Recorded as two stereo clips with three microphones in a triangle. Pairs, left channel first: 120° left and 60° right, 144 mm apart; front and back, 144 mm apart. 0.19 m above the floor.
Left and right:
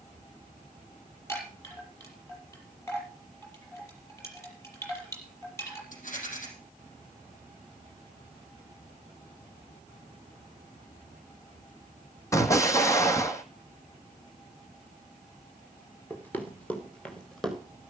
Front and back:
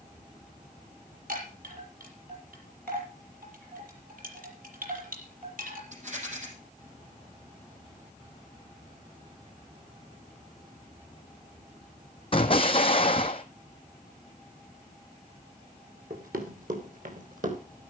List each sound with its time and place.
1.3 s a chime: 170° right, 6 m
5.9 s a rattle: 145° left, 5 m
12.3 s an explosion: 50° left, 1.2 m
16.1 s running footsteps: 165° right, 4 m; by 17.6 s 150° right, 4 m